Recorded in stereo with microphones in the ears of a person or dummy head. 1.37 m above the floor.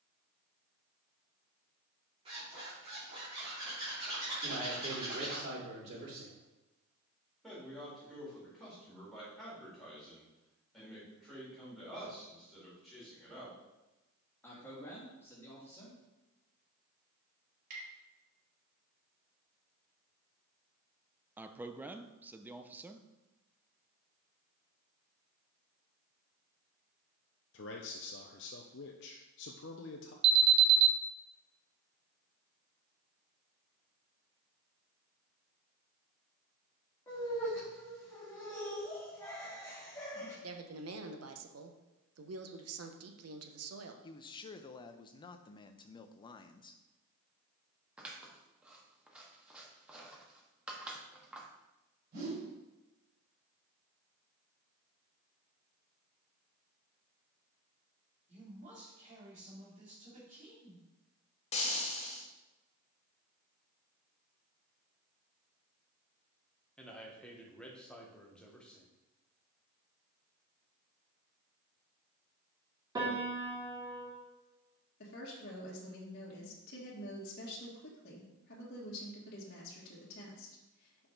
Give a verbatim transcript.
And I have been the greatest sideburns ever seen. Then we ought to go for the customer by advertising and make the trade come to us instead of chasing it out. Our program, said the officer. Our program, said the officer. Theresa saw herself rich, superbly attired. If there had been a man on the bicycle, the wheels would have sunk deeply into the soil. He was sure the lad was not the man to milk lions. You must carry some of this to the king. And I have hated red sideburns ever since. The first row, as Louis noticed, Tid had moved especially quickly, probably wishing to put his master to the test.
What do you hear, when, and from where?
2.2 s a zipper: 25° right (ahead or behind), 3 m
4.4 s a man speaking: 60° right (ahead or behind), 3.5 m
7.4 s a man speaking: 5° left (ahead or behind), 4 m
14.4 s a man speaking: 15° left (ahead or behind), 3 m
17.7 s tapping: 55° right (ahead or behind), 3.5 m
21.4 s a man speaking: 10° right (ahead or behind), 0.6 m
27.5 s a man speaking: 60° left (ahead or behind), 0.7 m
30.2 s an alarm: 30° right (ahead or behind), 0.7 m
37.1 s laughter: 20° left (ahead or behind), 2.5 m
40.4 s a woman speaking: 80° right, 1.0 m
44.0 s a man speaking: 30° left (ahead or behind), 0.5 m
48.0 s scissors: 5° right (ahead or behind), 1.2 m
52.1 s a whoosh: 55° right (ahead or behind), 3 m
58.3 s a man speaking: 40° right (ahead or behind), 3 m
61.5 s frying: 40° left (ahead or behind), 0.8 m
66.8 s a man speaking: 5° left (ahead or behind), 1.3 m
73.0 s a piano: 20° right (ahead or behind), 2 m
75.0 s a woman speaking: 55° left (ahead or behind), 1.8 m